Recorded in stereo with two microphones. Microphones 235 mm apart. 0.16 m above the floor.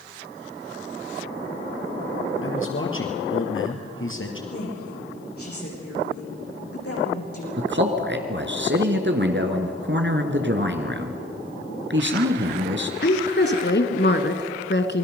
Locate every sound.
2.4 s a man speaking: 60° left (ahead or behind), 3.5 m
4.5 s a woman speaking: 75° left (ahead or behind), 8 m
7.6 s a man speaking: 50° right (ahead or behind), 2 m
13.0 s a woman speaking: 50° left (ahead or behind), 1.6 m